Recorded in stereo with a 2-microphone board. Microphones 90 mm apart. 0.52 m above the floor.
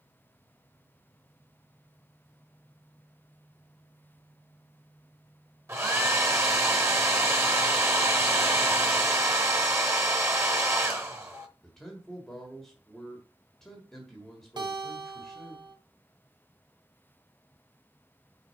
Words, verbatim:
The ten full bottles were ten empty ones by the time Trichet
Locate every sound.
5.7 s a hair dryer: 30° right (ahead or behind), 1.0 m
11.6 s a man speaking: 5° left (ahead or behind), 1.7 m
14.6 s a guitar: 55° right (ahead or behind), 1.4 m